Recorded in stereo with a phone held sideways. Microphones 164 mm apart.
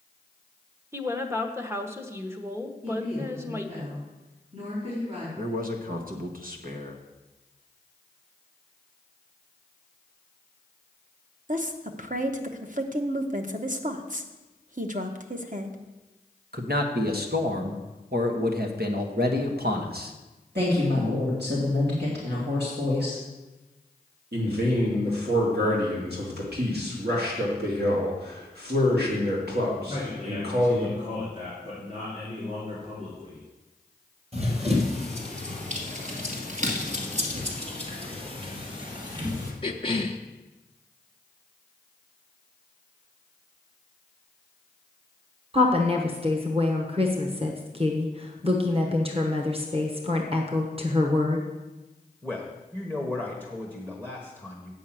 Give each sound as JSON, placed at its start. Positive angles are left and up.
{"t": 0.9, "sound": "a woman speaking", "side_deg": -15, "distance_m": 1.1}
{"t": 2.8, "sound": "a woman speaking", "side_deg": -45, "distance_m": 3.5}
{"t": 5.4, "sound": "a man speaking", "side_deg": -60, "distance_m": 1.0}
{"t": 11.5, "sound": "a woman speaking", "side_deg": -50, "distance_m": 1.0}
{"t": 16.5, "sound": "a man speaking", "side_deg": -70, "distance_m": 1.2}
{"t": 20.6, "sound": "a woman speaking", "side_deg": -85, "distance_m": 2.5}
{"t": 24.3, "sound": "a man speaking", "side_deg": -75, "distance_m": 2.0}
{"t": 29.9, "sound": "a man speaking", "side_deg": -40, "distance_m": 3.5}
{"t": 34.3, "sound": "running footsteps", "side_deg": -40, "distance_m": 2.5}
{"t": 39.6, "sound": "a cough", "side_deg": 30, "distance_m": 0.6}
{"t": 45.5, "sound": "a woman speaking", "side_deg": -35, "distance_m": 1.0}
{"t": 52.2, "sound": "a man speaking", "side_deg": -15, "distance_m": 1.2}